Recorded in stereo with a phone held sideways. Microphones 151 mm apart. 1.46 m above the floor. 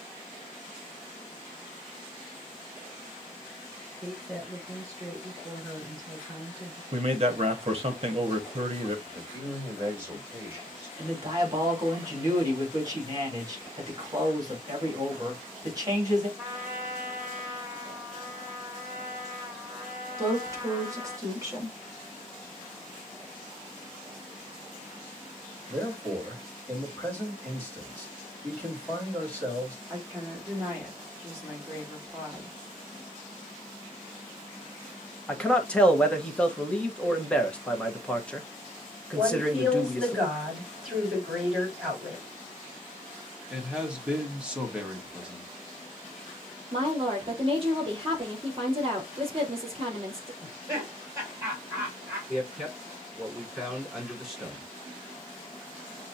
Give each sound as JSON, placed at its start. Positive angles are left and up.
{"t": 4.0, "sound": "a woman speaking", "side_deg": -5, "distance_m": 4.5}
{"t": 6.9, "sound": "a man speaking", "side_deg": -45, "distance_m": 1.3}
{"t": 9.1, "sound": "a man speaking", "side_deg": -15, "distance_m": 3.0}
{"t": 11.0, "sound": "a man speaking", "side_deg": -25, "distance_m": 3.0}
{"t": 16.4, "sound": "a trumpet", "side_deg": -15, "distance_m": 3.5}
{"t": 20.2, "sound": "a woman speaking", "side_deg": -20, "distance_m": 2.5}
{"t": 25.7, "sound": "a man speaking", "side_deg": 10, "distance_m": 3.0}
{"t": 29.9, "sound": "a woman speaking", "side_deg": -10, "distance_m": 3.0}
{"t": 35.3, "sound": "a man speaking", "side_deg": 5, "distance_m": 1.2}
{"t": 39.1, "sound": "a woman speaking", "side_deg": -5, "distance_m": 4.0}
{"t": 43.5, "sound": "a man speaking", "side_deg": -5, "distance_m": 1.6}
{"t": 46.7, "sound": "a woman speaking", "side_deg": -40, "distance_m": 4.0}
{"t": 50.4, "sound": "laughter", "side_deg": -20, "distance_m": 2.5}
{"t": 52.3, "sound": "a man speaking", "side_deg": -5, "distance_m": 4.5}